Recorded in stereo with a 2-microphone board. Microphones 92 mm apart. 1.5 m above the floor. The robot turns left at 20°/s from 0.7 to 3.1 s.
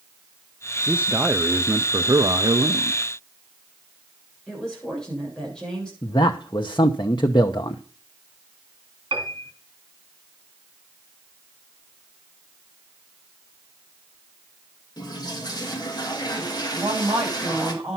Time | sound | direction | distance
0.9 | a man speaking | 15° right | 0.7 m
4.5 | a woman speaking | 10° left (ahead or behind) | 8 m
6.0 | a man speaking | 60° left (ahead or behind) | 0.9 m
9.1 | a piano | 70° right (ahead or behind) | 3 m
15.0 | a toilet flushing | 45° left (ahead or behind) | 2.5 m
16.7 | a woman speaking | 5° right (ahead or behind) | 9 m